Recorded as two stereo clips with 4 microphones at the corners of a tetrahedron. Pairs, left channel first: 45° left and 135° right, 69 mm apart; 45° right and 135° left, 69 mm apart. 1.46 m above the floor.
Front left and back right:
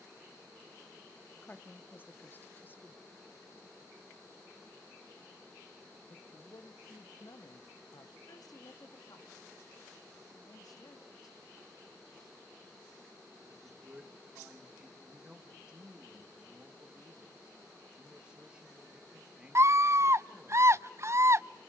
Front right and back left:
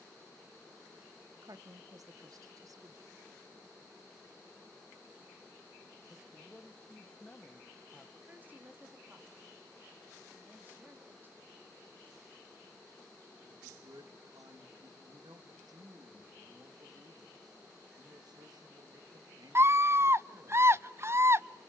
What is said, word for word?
Cartoon was the first to speak. Okay, what is the memory of Percy Nipper the Platypus? One word. The good, kind people. We don't do anything. We won't believe it. And your person will get angry.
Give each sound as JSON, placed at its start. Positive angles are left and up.
{"t": 1.4, "sound": "a woman speaking", "azimuth_deg": 105, "distance_m": 0.8}
{"t": 6.1, "sound": "a man speaking", "azimuth_deg": 30, "distance_m": 1.2}
{"t": 8.3, "sound": "a woman speaking", "azimuth_deg": 70, "distance_m": 2.5}
{"t": 13.5, "sound": "a man speaking", "azimuth_deg": 150, "distance_m": 2.5}
{"t": 19.6, "sound": "a scream", "azimuth_deg": -175, "distance_m": 0.5}